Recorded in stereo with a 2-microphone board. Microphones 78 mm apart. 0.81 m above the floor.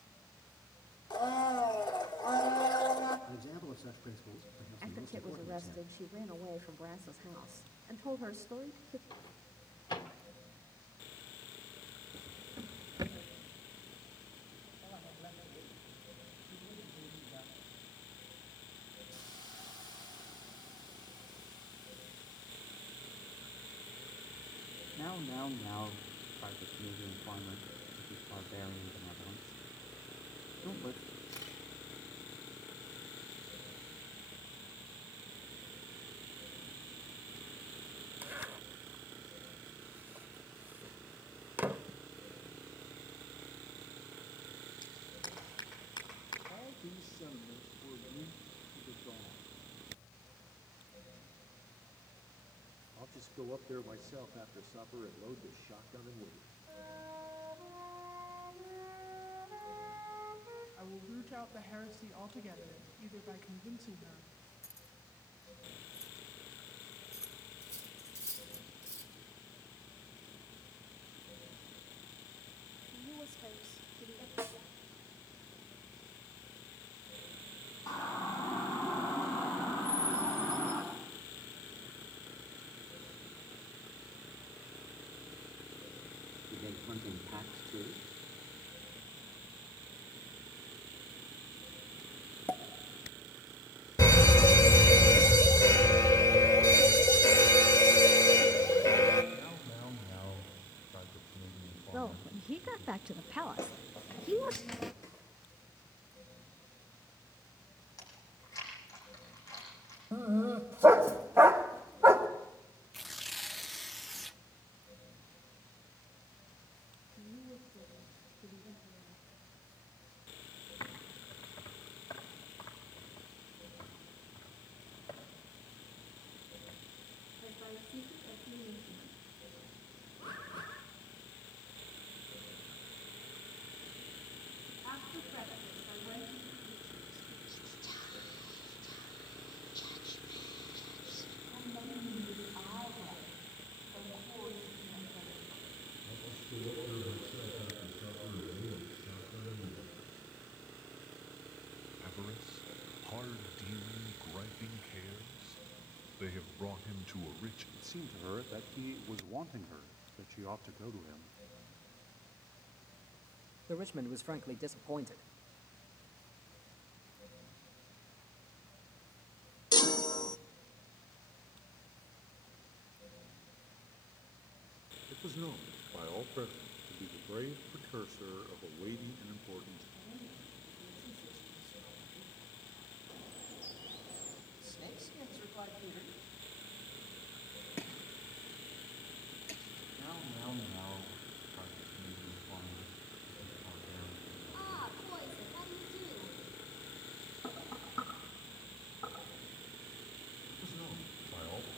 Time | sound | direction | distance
1.1 | a blender | 70° left (ahead or behind) | 2 m
3.3 | a man speaking | 65° left (ahead or behind) | 2.5 m
4.8 | a woman speaking | 35° right (ahead or behind) | 1.3 m
9.1 | a microwave | 75° left (ahead or behind) | 2 m
12.1 | a drawer | 55° right (ahead or behind) | 1.3 m
14.8 | a man speaking | 65° left (ahead or behind) | 5.5 m
19.1 | a hiss | 65° left (ahead or behind) | 5.5 m
25.0 | a man speaking | 50° left (ahead or behind) | 1.5 m
31.3 | a camera shutter | 50° left (ahead or behind) | 6.5 m
38.2 | a zipper | 25° right (ahead or behind) | 0.6 m
44.8 | a clap | 90° left | 7 m
46.5 | a man speaking | 55° left (ahead or behind) | 1.4 m
53.0 | a man speaking | 40° right (ahead or behind) | 1.2 m
56.7 | a flute | 40° right (ahead or behind) | 2 m
60.8 | a woman speaking | centre (ahead or behind) | 3.5 m
64.6 | keys jangling | 40° left (ahead or behind) | 1.7 m
67.6 | cutlery clinking | 40° left (ahead or behind) | 3.5 m
72.9 | a woman speaking | 10° left (ahead or behind) | 2 m
74.4 | a snare drum | 30° right (ahead or behind) | 0.9 m
77.9 | a siren | 50° left (ahead or behind) | 8.5 m
86.5 | a man speaking | 30° right (ahead or behind) | 2 m
92.5 | a pop | 25° left (ahead or behind) | 1.7 m
94.0 | a fire alarm | 50° left (ahead or behind) | 2 m
99.3 | a man speaking | 75° left (ahead or behind) | 3.5 m
101.9 | a woman speaking | 10° right (ahead or behind) | 0.7 m
103.6 | footsteps | 40° left (ahead or behind) | 1.4 m
105.0 | a snare drum | 45° left (ahead or behind) | 8.5 m
108.0 | chewing | 50° left (ahead or behind) | 9 m
110.1 | a dog barking | 30° right (ahead or behind) | 2 m
112.9 | tearing paper | centre (ahead or behind) | 0.6 m
117.2 | a woman speaking | 20° left (ahead or behind) | 9.5 m
120.8 | typing on a keyboard | 65° left (ahead or behind) | 3 m
127.4 | a woman speaking | 80° left | 8 m
130.2 | a bird | 80° left | 6 m
134.8 | a woman speaking | 60° left (ahead or behind) | 7.5 m
137.5 | whispering | 70° left (ahead or behind) | 2 m
141.5 | a woman speaking | 5° left (ahead or behind) | 6.5 m
146.1 | a man speaking | 80° left | 8 m
152.0 | a man speaking | 5° right (ahead or behind) | 0.7 m
157.8 | a man speaking | 50° right (ahead or behind) | 0.7 m
163.7 | a man speaking | 35° right (ahead or behind) | 0.5 m
169.7 | a chime | 65° left (ahead or behind) | 0.6 m
175.1 | a man speaking | 50° right (ahead or behind) | 1.0 m
179.9 | a woman speaking | 55° left (ahead or behind) | 8 m
183.1 | a bird | 35° left (ahead or behind) | 3.5 m
184.6 | a man speaking | 70° left (ahead or behind) | 4.5 m
187.8 | chopping | 30° left (ahead or behind) | 4.5 m
190.0 | a man speaking | 55° left (ahead or behind) | 5.5 m
194.5 | a woman speaking | 75° left (ahead or behind) | 4 m
197.4 | knocking | 45° left (ahead or behind) | 6.5 m
200.5 | a man speaking | 75° left (ahead or behind) | 5 m